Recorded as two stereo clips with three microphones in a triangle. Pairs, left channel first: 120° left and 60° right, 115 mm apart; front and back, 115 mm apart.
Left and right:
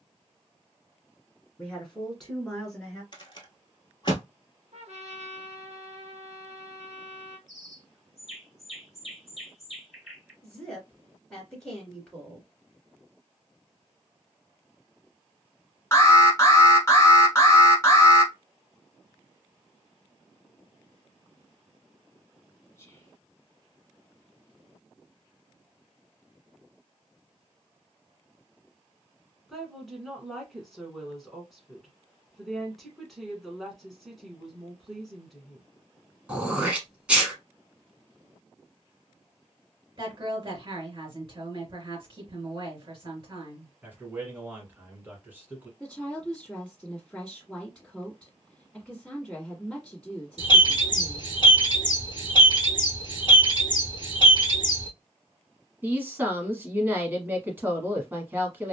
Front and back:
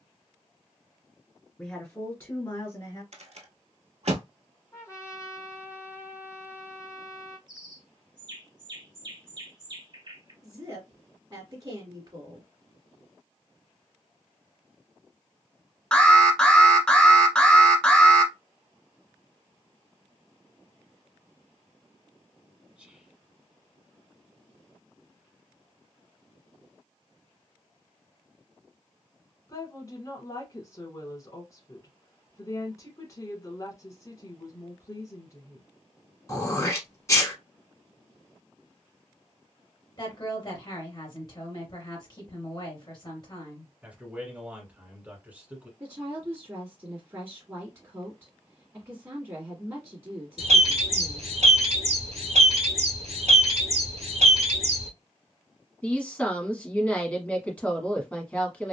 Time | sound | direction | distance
1.6 | a woman speaking | 50° left | 1.0 m
3.1 | a rattle | 165° left | 1.0 m
4.7 | a trumpet | 60° right | 0.9 m
7.5 | a bird | 145° right | 1.7 m
10.4 | a woman speaking | 150° right | 1.7 m
15.9 | an alarm | 75° left | 1.0 m
22.8 | whispering | 115° left | 1.1 m
29.5 | a woman speaking | 30° left | 1.2 m
36.3 | throat clearing | 10° left | 1.1 m
40.0 | a woman speaking | 25° right | 2 m
43.8 | a man speaking | 115° right | 1.4 m
45.8 | a woman speaking | 160° right | 1.6 m
50.4 | a bird | 165° left | 1.1 m
55.8 | a woman speaking | 45° right | 1.1 m